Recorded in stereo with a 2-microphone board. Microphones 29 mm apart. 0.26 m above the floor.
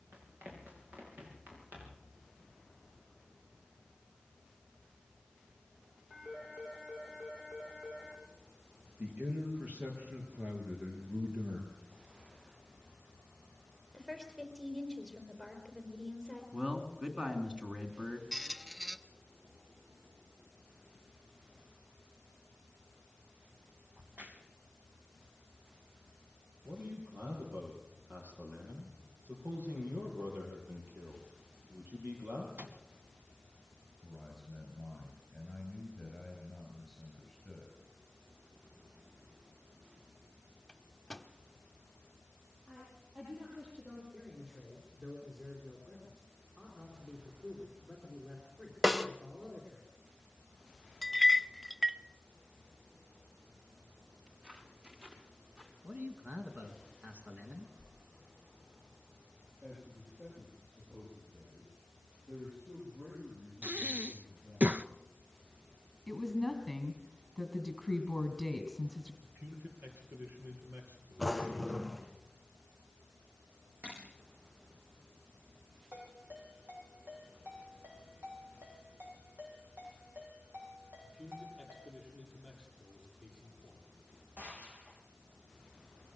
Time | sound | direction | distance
0.1 | running footsteps | 75° right (ahead or behind) | 8.5 m
6.1 | a phone ringing | 60° right (ahead or behind) | 9.5 m
9.0 | a man speaking | 60° right (ahead or behind) | 6 m
13.9 | a woman speaking | 15° right (ahead or behind) | 5 m
16.5 | a man speaking | 25° right (ahead or behind) | 3 m
18.3 | a squeak | 10° right (ahead or behind) | 0.9 m
24.0 | a crack | 55° right (ahead or behind) | 2.5 m
26.6 | a man speaking | 75° right (ahead or behind) | 8 m
32.6 | a microwave | 60° right (ahead or behind) | 2 m
34.0 | a man speaking | 5° right (ahead or behind) | 4 m
40.7 | a microwave | 10° left (ahead or behind) | 1.1 m
42.7 | a woman speaking | 35° right (ahead or behind) | 9.5 m
44.1 | a man speaking | 15° right (ahead or behind) | 4 m
48.8 | a snare drum | 20° right (ahead or behind) | 1.1 m
51.0 | a clink | 15° right (ahead or behind) | 0.5 m
54.3 | footsteps | 25° right (ahead or behind) | 5.5 m
55.8 | a man speaking | 50° right (ahead or behind) | 3 m
57.8 | a whoosh | centre (ahead or behind) | 6.5 m
59.6 | a man speaking | 40° right (ahead or behind) | 8 m
63.6 | breathing | 50° right (ahead or behind) | 0.7 m
66.1 | a woman speaking | 15° left (ahead or behind) | 2.5 m
69.2 | a man speaking | 75° right (ahead or behind) | 4.5 m
71.2 | a drawer | 15° left (ahead or behind) | 4 m
73.8 | a camera shutter | 40° right (ahead or behind) | 5 m
75.9 | a ringtone | 70° right (ahead or behind) | 7 m
81.0 | a man speaking | 30° right (ahead or behind) | 9.5 m
84.4 | a gunshot | 55° right (ahead or behind) | 4 m